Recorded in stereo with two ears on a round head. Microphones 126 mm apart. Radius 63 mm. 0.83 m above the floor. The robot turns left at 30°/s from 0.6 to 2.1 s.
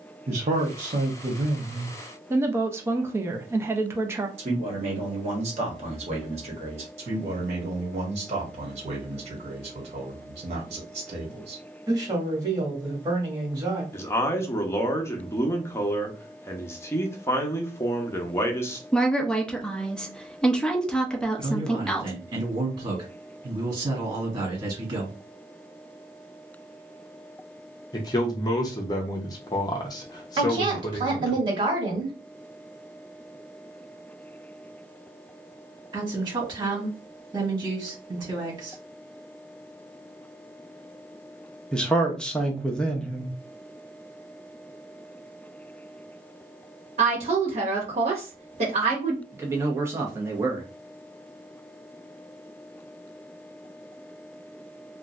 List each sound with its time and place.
0.3 s a man speaking: 65° right, 0.8 m; by 1.9 s 105° right, 0.8 m
2.3 s a woman speaking: 20° right (ahead or behind), 0.6 m
4.4 s a man speaking: 50° right (ahead or behind), 1.2 m
7.0 s a man speaking: 45° right (ahead or behind), 1.6 m
11.9 s a man speaking: 30° right (ahead or behind), 1.4 m
13.9 s a man speaking: 20° left (ahead or behind), 0.8 m
18.9 s a woman speaking: 5° left (ahead or behind), 0.6 m
21.4 s a man speaking: 35° right (ahead or behind), 1.7 m
27.9 s a man speaking: 30° left (ahead or behind), 0.6 m
30.4 s a woman speaking: 35° right (ahead or behind), 1.5 m
35.9 s a woman speaking: 35° right (ahead or behind), 1.7 m
41.7 s a man speaking: 5° left (ahead or behind), 0.7 m
47.0 s a woman speaking: 50° right (ahead or behind), 1.3 m
49.3 s a man speaking: 20° right (ahead or behind), 1.0 m